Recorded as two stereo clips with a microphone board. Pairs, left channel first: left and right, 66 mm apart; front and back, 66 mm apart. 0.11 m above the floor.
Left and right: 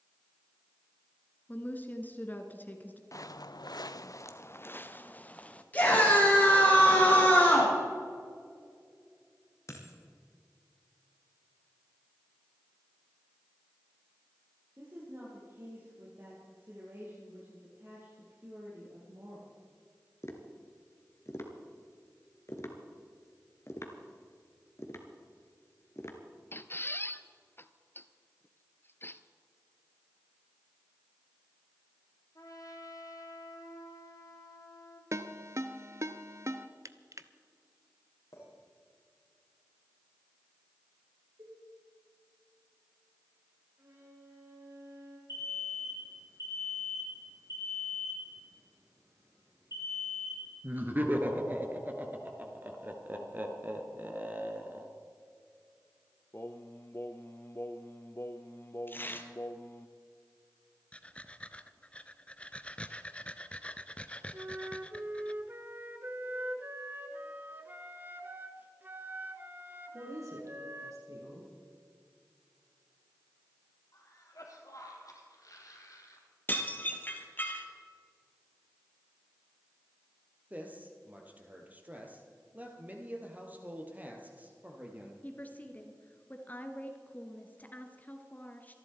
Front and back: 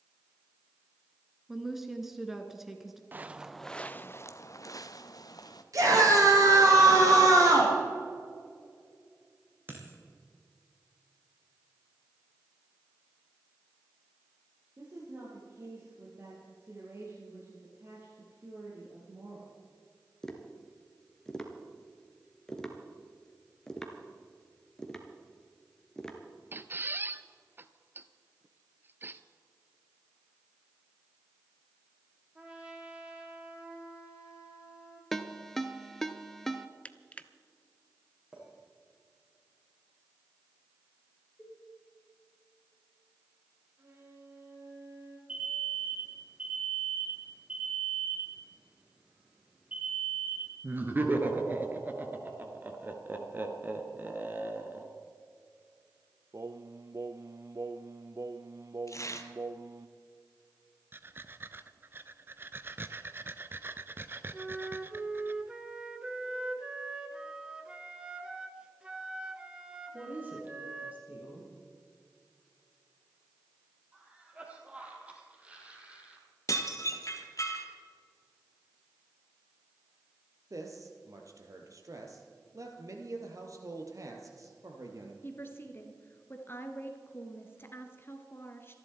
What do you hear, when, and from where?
1.5 s a woman speaking: 100° left, 1.5 m
3.1 s footsteps: 120° left, 0.6 m; by 5.6 s 20° left, 1.4 m
5.7 s a scream: 155° left, 6 m
9.7 s a dropped coin: 125° left, 2.5 m
14.8 s a woman speaking: 135° right, 3.5 m
20.2 s tapping: 80° left, 1.6 m
26.5 s a squeak: 135° left, 0.6 m
32.4 s a trumpet: 110° left, 2 m
35.1 s a ringtone: 85° right, 0.8 m
36.9 s crushing: 70° right, 0.6 m
38.3 s a clink: 105° left, 6 m
41.4 s a cowbell: 75° right, 6.5 m
43.8 s a violin: 125° right, 6.5 m
45.3 s an alarm: 110° right, 2.5 m
50.6 s laughter: 135° right, 1.9 m
56.3 s singing: 140° left, 0.8 m
58.9 s tearing paper: 35° left, 1.2 m
60.9 s breathing: 150° left, 0.6 m
64.3 s a flute: 115° right, 1.0 m
69.9 s a woman speaking: 115° right, 3.5 m
73.9 s a cough: 115° left, 3.5 m
76.5 s dishes clattering: 30° left, 1.7 m
80.5 s a man speaking: 150° right, 2.5 m
85.2 s a woman speaking: 40° left, 1.6 m